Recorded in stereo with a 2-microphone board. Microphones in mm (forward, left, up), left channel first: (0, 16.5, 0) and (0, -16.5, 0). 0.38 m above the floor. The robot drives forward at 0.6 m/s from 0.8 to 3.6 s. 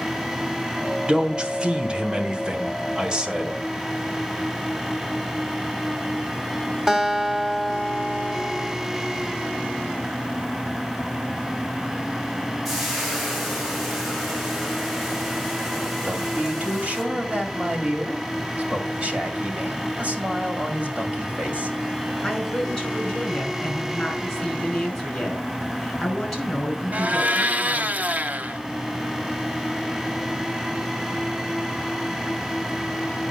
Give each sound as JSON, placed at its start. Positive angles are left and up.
{"t": 1.1, "sound": "a man speaking", "side_deg": -30, "distance_m": 1.2}
{"t": 6.9, "sound": "a guitar", "side_deg": -15, "distance_m": 1.5}
{"t": 12.7, "sound": "frying", "side_deg": 5, "distance_m": 4.0}
{"t": 16.0, "sound": "a man speaking", "side_deg": -40, "distance_m": 2.5}
{"t": 22.2, "sound": "a woman speaking", "side_deg": 15, "distance_m": 5.0}
{"t": 26.9, "sound": "a blender", "side_deg": -50, "distance_m": 0.6}